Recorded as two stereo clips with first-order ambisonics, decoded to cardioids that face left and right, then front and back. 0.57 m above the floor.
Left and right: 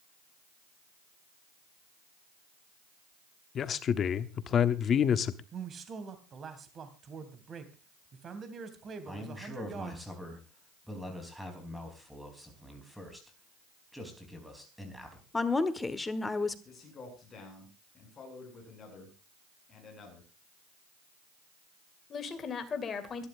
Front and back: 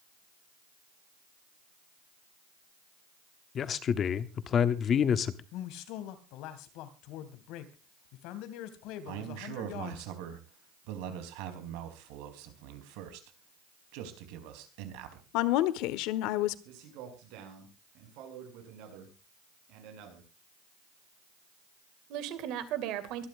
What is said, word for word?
Yesterday, the planet Venus. When we stole up the last block toward the break, we found the nearest Quavo was I'm a sure hundred of my yards. supper, but let us have a mouthful of something first, just to give us an appetite. On one occasion, I was This he gulped down, and followed with another, and another. Lucian could not forbear pointing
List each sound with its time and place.
3.5 s a man speaking: 45° left, 1.1 m
5.5 s a man speaking: 25° right, 3 m
9.1 s a man speaking: straight behind, 4.5 m
15.3 s a woman speaking: 10° left, 1.3 m
16.6 s a man speaking: 160° left, 7.5 m
22.1 s a woman speaking: 155° left, 2.5 m